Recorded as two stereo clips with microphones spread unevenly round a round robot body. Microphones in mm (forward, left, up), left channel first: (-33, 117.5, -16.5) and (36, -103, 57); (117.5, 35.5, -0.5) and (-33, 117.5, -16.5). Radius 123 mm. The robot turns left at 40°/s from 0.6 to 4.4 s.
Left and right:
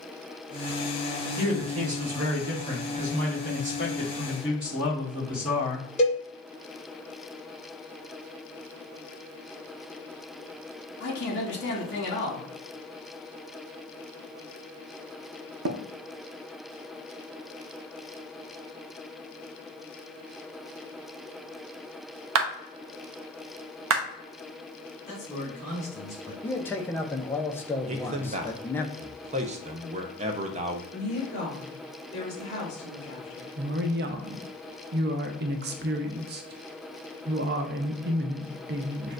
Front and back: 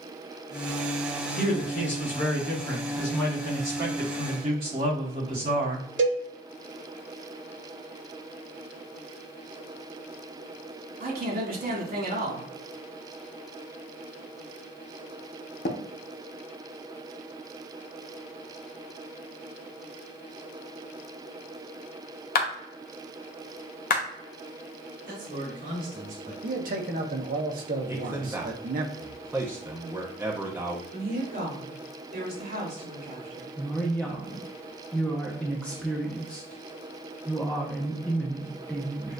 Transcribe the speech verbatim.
Here the case was very different, as might have been expected from the Duke's love of the bizarre. I can't understand the thing at all. That's Lord Constance, but he had taken up an oil stove once, but never placed them wherever thou. When he had gone, there was the house to look after. You are young. You are inexperienced. You are in imminent danger.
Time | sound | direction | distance
1.4 | a man speaking | 45° right | 2.5 m
6.0 | a cowbell | 170° left | 1.4 m
11.0 | a man speaking | 135° left | 1.7 m
15.7 | tapping | 65° right | 0.5 m
22.4 | a clap | 45° right | 0.9 m
25.1 | a man speaking | straight behind | 2.5 m
26.4 | a man speaking | 175° left | 0.7 m
27.9 | a man speaking | 140° right | 0.6 m
30.9 | a woman speaking | 160° left | 2.5 m
33.6 | a woman speaking | 120° right | 0.5 m